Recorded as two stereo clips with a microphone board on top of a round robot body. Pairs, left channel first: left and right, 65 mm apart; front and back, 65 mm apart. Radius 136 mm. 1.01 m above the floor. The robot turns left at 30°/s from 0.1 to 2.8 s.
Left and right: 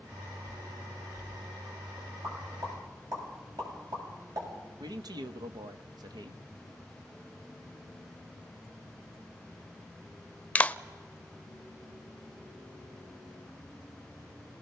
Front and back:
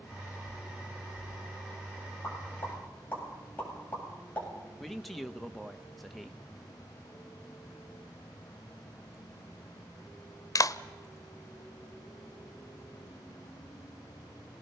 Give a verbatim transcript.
"Greeting to you, little boy," said he.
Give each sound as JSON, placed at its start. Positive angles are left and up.
{"t": 2.2, "sound": "a pop", "azimuth_deg": -50, "distance_m": 9.5}
{"t": 4.8, "sound": "a man speaking", "azimuth_deg": -90, "distance_m": 1.2}
{"t": 10.6, "sound": "a clap", "azimuth_deg": 20, "distance_m": 0.7}